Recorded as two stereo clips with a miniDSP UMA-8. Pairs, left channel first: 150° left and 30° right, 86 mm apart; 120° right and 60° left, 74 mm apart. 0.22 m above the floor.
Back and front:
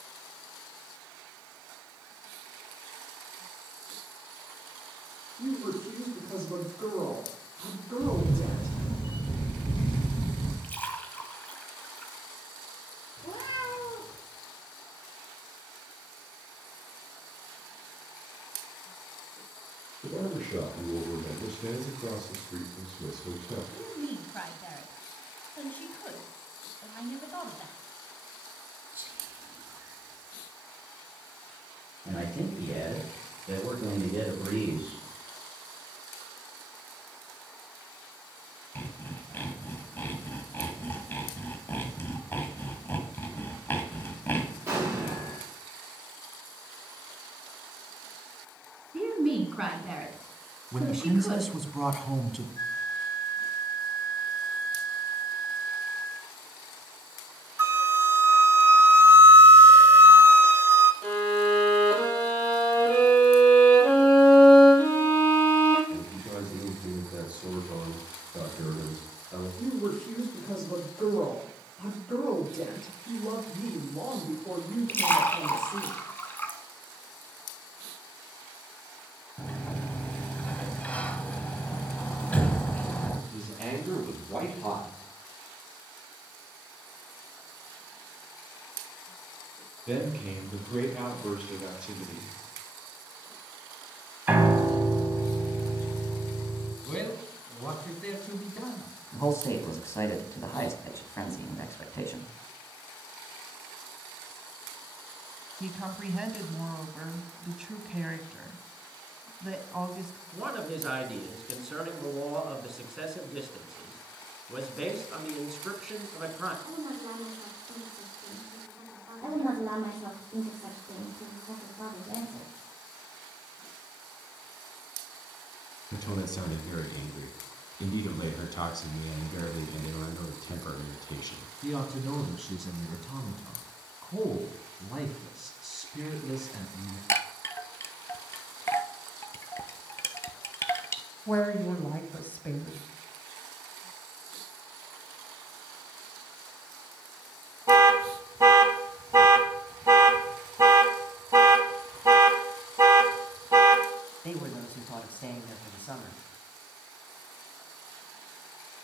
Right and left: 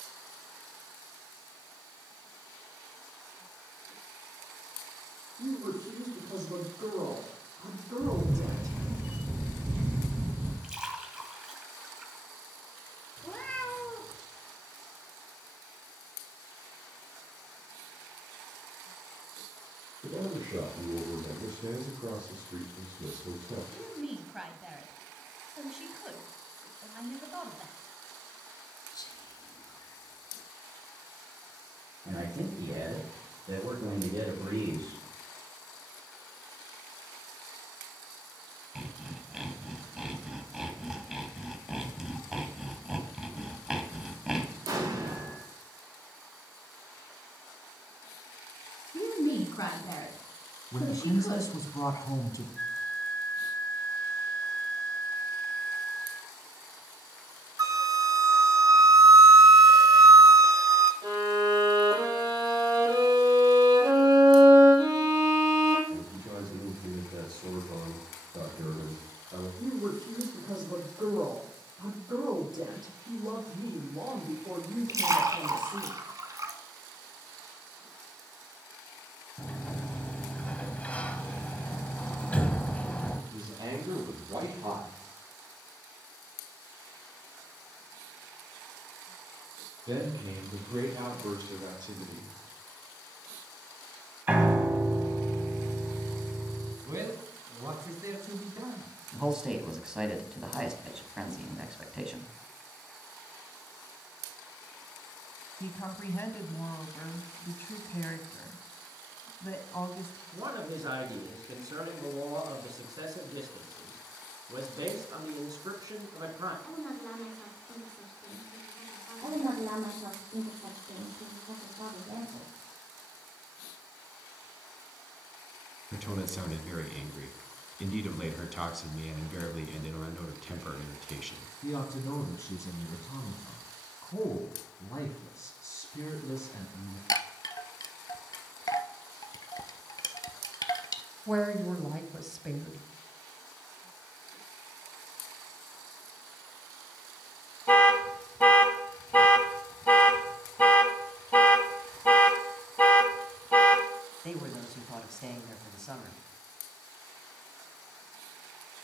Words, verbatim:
You were here because of a girl. A girl dead. The barber shop you overremember stands across the street from Smith's Hotel. What do you mean? Cried Barrett. Then she could. But I never thought of that. And I think he added that we're going to get a breeze. Dear me, cried Barrett. When the princess was brought home to... Then came the great outburst of activity. Well, what is there to be done? The whole state was excited to the highest pitch of frenzy and expectation. He comprehended, moreover, the true character, the August... One of his ideas concerning the law of the successive distances was based on the inscriptions of a crime. I did not allow myself to think of such things to Professor Father's answer. Her tone had sounded very angry. Indeed, of late, her talks of me had invariably ended on a note of temper and irritation. He ought to know that she's an automaton. Cold, lifeless, spiritless, and... Where your life was spared. They were those who thought of staying there for the summer.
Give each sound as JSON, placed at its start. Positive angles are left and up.
{"t": 5.4, "sound": "a woman speaking", "azimuth_deg": 35, "distance_m": 7.0}
{"t": 8.0, "sound": "a camera shutter", "azimuth_deg": 120, "distance_m": 2.5}
{"t": 10.6, "sound": "a splash", "azimuth_deg": 125, "distance_m": 1.2}
{"t": 13.2, "sound": "a cat meowing", "azimuth_deg": 165, "distance_m": 2.5}
{"t": 20.0, "sound": "a man speaking", "azimuth_deg": 55, "distance_m": 5.0}
{"t": 23.7, "sound": "a woman speaking", "azimuth_deg": 130, "distance_m": 1.4}
{"t": 28.9, "sound": "whispering", "azimuth_deg": -95, "distance_m": 3.0}
{"t": 32.0, "sound": "a man speaking", "azimuth_deg": 40, "distance_m": 5.0}
{"t": 38.8, "sound": "sawing", "azimuth_deg": 135, "distance_m": 1.6}
{"t": 44.7, "sound": "an explosion", "azimuth_deg": 30, "distance_m": 5.5}
{"t": 48.9, "sound": "a woman speaking", "azimuth_deg": -115, "distance_m": 2.5}
{"t": 50.7, "sound": "a man speaking", "azimuth_deg": -120, "distance_m": 1.4}
{"t": 52.6, "sound": "a flute", "azimuth_deg": 170, "distance_m": 0.8}
{"t": 57.6, "sound": "a flute", "azimuth_deg": 30, "distance_m": 0.6}
{"t": 61.0, "sound": "a violin", "azimuth_deg": 75, "distance_m": 5.5}
{"t": 65.9, "sound": "a man speaking", "azimuth_deg": 45, "distance_m": 5.0}
{"t": 69.6, "sound": "a woman speaking", "azimuth_deg": 65, "distance_m": 4.5}
{"t": 74.9, "sound": "a splash", "azimuth_deg": 90, "distance_m": 1.4}
{"t": 79.4, "sound": "a sliding door", "azimuth_deg": -160, "distance_m": 0.9}
{"t": 83.3, "sound": "a man speaking", "azimuth_deg": 70, "distance_m": 5.5}
{"t": 89.9, "sound": "a man speaking", "azimuth_deg": 50, "distance_m": 5.5}
{"t": 94.3, "sound": "a piano", "azimuth_deg": 15, "distance_m": 1.4}
{"t": 96.8, "sound": "a man speaking", "azimuth_deg": 75, "distance_m": 2.0}
{"t": 99.1, "sound": "a man speaking", "azimuth_deg": 135, "distance_m": 1.8}
{"t": 105.6, "sound": "a woman speaking", "azimuth_deg": -105, "distance_m": 1.2}
{"t": 110.3, "sound": "a man speaking", "azimuth_deg": 55, "distance_m": 2.0}
{"t": 116.6, "sound": "a woman speaking", "azimuth_deg": -40, "distance_m": 2.5}
{"t": 119.2, "sound": "a woman speaking", "azimuth_deg": 25, "distance_m": 5.0}
{"t": 125.9, "sound": "a man speaking", "azimuth_deg": 150, "distance_m": 1.6}
{"t": 131.6, "sound": "a man speaking", "azimuth_deg": -115, "distance_m": 1.3}
{"t": 137.1, "sound": "a chime", "azimuth_deg": -155, "distance_m": 0.6}
{"t": 141.3, "sound": "a woman speaking", "azimuth_deg": 140, "distance_m": 1.2}
{"t": 147.7, "sound": "an alarm", "azimuth_deg": -65, "distance_m": 1.5}
{"t": 154.2, "sound": "a man speaking", "azimuth_deg": 175, "distance_m": 1.4}